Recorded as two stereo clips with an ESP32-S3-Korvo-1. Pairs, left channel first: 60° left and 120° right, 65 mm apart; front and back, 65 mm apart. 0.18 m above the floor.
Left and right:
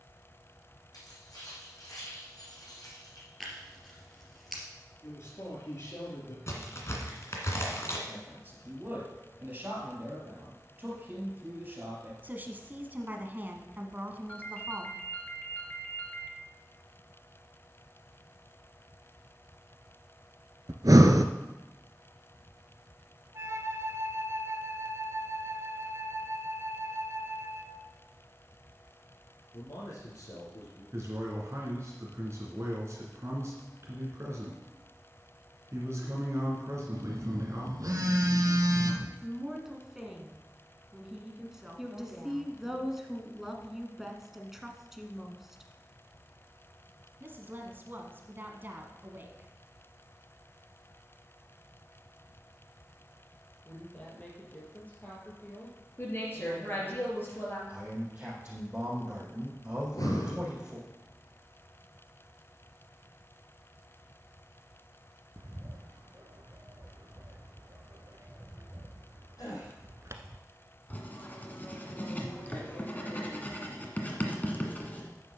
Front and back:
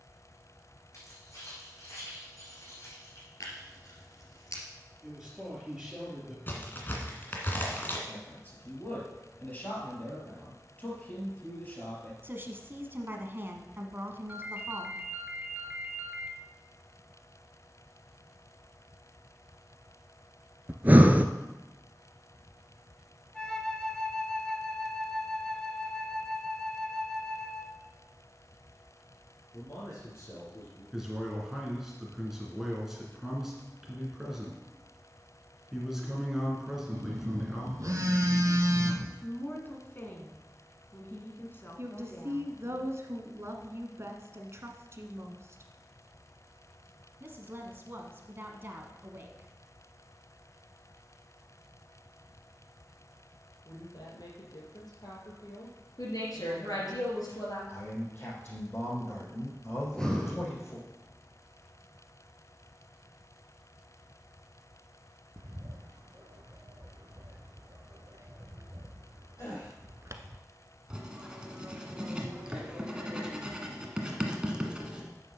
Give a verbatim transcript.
It was thought he sheltered the efforts if he would, and the shopman, Arabella, took him through the shop and... So she seized him by the hand and brought him into the hall. Romanus itself was... His Royal Highness, the Prince of Wales, had promised to be present. He was coming on presently from the opera. Mortal fame, when he himself... You deceive those who love you best and trust you most. Missus Levis was, without doubt, awake. Wouldn't that make a difference, Copperfield? Good-natured, her ideal was to allow... I am Captain Baumgarten of the twenty-four.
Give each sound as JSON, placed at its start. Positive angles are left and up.
{"t": 0.9, "sound": "keys jangling", "azimuth_deg": 40, "distance_m": 6.5}
{"t": 3.4, "sound": "tearing paper", "azimuth_deg": -30, "distance_m": 3.0}
{"t": 5.0, "sound": "a man speaking", "azimuth_deg": 95, "distance_m": 5.0}
{"t": 6.5, "sound": "a crack", "azimuth_deg": 45, "distance_m": 2.0}
{"t": 8.1, "sound": "a man speaking", "azimuth_deg": -60, "distance_m": 4.5}
{"t": 12.2, "sound": "a woman speaking", "azimuth_deg": -160, "distance_m": 1.3}
{"t": 14.3, "sound": "a ringtone", "azimuth_deg": 115, "distance_m": 2.0}
{"t": 20.7, "sound": "breathing", "azimuth_deg": -120, "distance_m": 0.8}
{"t": 23.3, "sound": "a flute", "azimuth_deg": -80, "distance_m": 0.9}
{"t": 29.5, "sound": "a man speaking", "azimuth_deg": 45, "distance_m": 5.0}
{"t": 30.9, "sound": "a man speaking", "azimuth_deg": -100, "distance_m": 2.5}
{"t": 36.9, "sound": "a phone buzzing", "azimuth_deg": -145, "distance_m": 1.3}
{"t": 39.2, "sound": "a woman speaking", "azimuth_deg": -40, "distance_m": 2.0}
{"t": 41.8, "sound": "a woman speaking", "azimuth_deg": 155, "distance_m": 1.5}
{"t": 47.2, "sound": "a woman speaking", "azimuth_deg": -150, "distance_m": 1.5}
{"t": 53.6, "sound": "a woman speaking", "azimuth_deg": -5, "distance_m": 4.0}
{"t": 56.0, "sound": "a woman speaking", "azimuth_deg": 5, "distance_m": 4.5}
{"t": 57.7, "sound": "a man speaking", "azimuth_deg": -60, "distance_m": 4.5}
{"t": 59.8, "sound": "breathing", "azimuth_deg": 75, "distance_m": 2.0}
{"t": 65.4, "sound": "a bird", "azimuth_deg": -150, "distance_m": 1.0}
{"t": 69.4, "sound": "a gasp", "azimuth_deg": 35, "distance_m": 6.5}
{"t": 70.9, "sound": "writing", "azimuth_deg": 110, "distance_m": 1.6}